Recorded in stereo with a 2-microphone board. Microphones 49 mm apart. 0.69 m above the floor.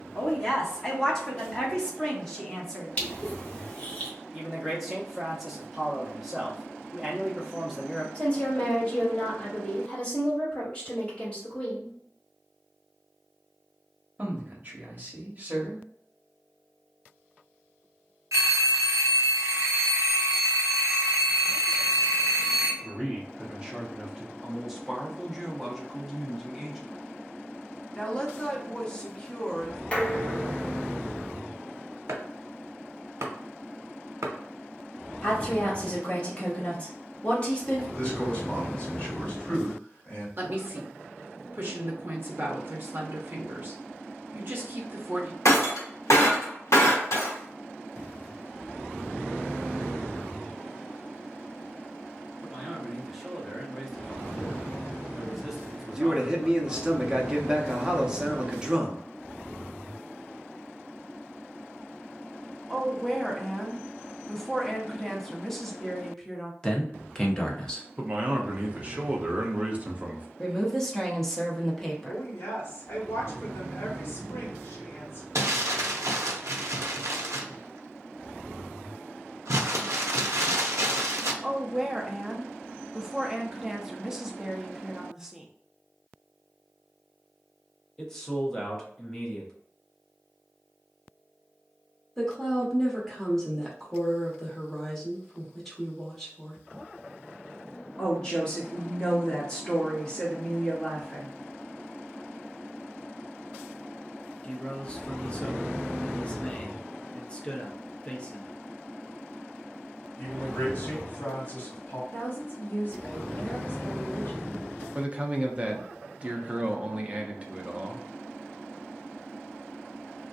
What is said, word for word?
Oh, yes. I watch for them every spring, she answered. Even the great Saint Francis of Paula himself, who annually performs the miracle. Since your marriage, you have not, I believe, had a single reproach to make against the Queen. From the country, I see, sir. Marie had been sharp enough to... A most powerful geological denoting agent. Now let that voice secure and... Add three ounces of grated coconut. One teaspoon. This correspondence ensures truth and... Let me see. Pushing the points about with their slender fingers. You just keep the forty... If you were to hit me in the stomach, I'd give back a hollow sound like a drum. Oh, where, Anne? Before Anne could answer, Missus Beery appeared on... Then came darkness. Put my arm beneath his shoulder and raised him from... Remove the string and serve in the paper. Oh, yes. I watch for them every spring, she answered. Oh, where, Anne? Before Anne could answer, Missus Beery appeared on the scene. It sold out immediately. The cloud never comes in that quarter of the horizon from which we watch for it. Oh, Joseph, you know that story, said Amelia, laughing. He rose from the sofa in dismay and stood up, facing him. Even the great Saint Francis of Paula. Thousands of years ago, there was a religion. For the coming of that dear girl only added to it all.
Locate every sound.
0.1 s a woman speaking: 10° left (ahead or behind), 1.1 m
3.0 s crushing: 30° left (ahead or behind), 0.8 m
4.3 s a man speaking: 5° right (ahead or behind), 1.2 m
8.2 s a woman speaking: 30° left (ahead or behind), 1.5 m
14.2 s a man speaking: 35° right (ahead or behind), 1.1 m
18.3 s a phone ringing: 90° right, 0.7 m
22.8 s a man speaking: 20° right (ahead or behind), 0.9 m
24.4 s a man speaking: centre (ahead or behind), 0.9 m
27.9 s a woman speaking: 20° left (ahead or behind), 0.8 m
29.9 s dishes clattering: 25° left (ahead or behind), 0.9 m
32.1 s chopping: 80° right, 0.7 m
35.2 s a woman speaking: 25° left (ahead or behind), 1.2 m
38.0 s a man speaking: 30° left (ahead or behind), 1.8 m
40.4 s a woman speaking: 45° right (ahead or behind), 0.7 m
45.5 s breaking glass: 85° left, 0.9 m
52.4 s a man speaking: 5° right (ahead or behind), 0.9 m
55.9 s a man speaking: 15° right (ahead or behind), 0.7 m
62.7 s a woman speaking: 5° left (ahead or behind), 0.8 m
66.6 s a man speaking: 15° left (ahead or behind), 0.7 m
68.0 s a man speaking: 30° right (ahead or behind), 0.6 m
70.4 s a woman speaking: 5° left (ahead or behind), 0.7 m
72.0 s a woman speaking: 60° left (ahead or behind), 1.3 m
75.3 s crumpling: 75° right (ahead or behind), 0.6 m
81.4 s a woman speaking: 10° right (ahead or behind), 0.5 m
88.0 s a man speaking: 10° left (ahead or behind), 0.8 m
92.2 s a woman speaking: 10° left (ahead or behind), 0.9 m
98.0 s a woman speaking: 15° left (ahead or behind), 1.8 m
104.4 s a man speaking: 25° left (ahead or behind), 0.5 m
110.2 s a man speaking: 35° left (ahead or behind), 1.7 m
112.1 s a woman speaking: 40° left (ahead or behind), 1.1 m
115.0 s a man speaking: 25° right (ahead or behind), 0.5 m